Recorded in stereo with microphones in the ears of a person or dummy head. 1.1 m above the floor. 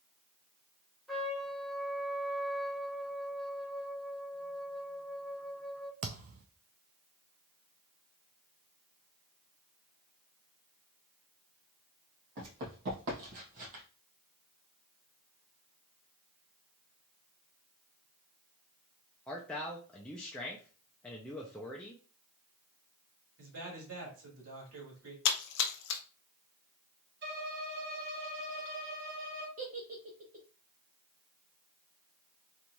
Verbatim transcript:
Art thou a new strength and a new authority? As bad as that, said the doctor with great...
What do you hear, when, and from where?
1.1 s a trumpet: centre (ahead or behind), 1.0 m
6.0 s a thud: 45° right (ahead or behind), 0.5 m
12.4 s running footsteps: 50° right (ahead or behind), 2.5 m; by 13.8 s 45° right (ahead or behind), 1.7 m
19.3 s a man speaking: 5° left (ahead or behind), 0.5 m
23.4 s a man speaking: 70° right (ahead or behind), 1.8 m
25.2 s a splash: 60° left (ahead or behind), 0.5 m
27.2 s a violin: 50° right (ahead or behind), 1.2 m
29.6 s a giggle: 40° right (ahead or behind), 0.7 m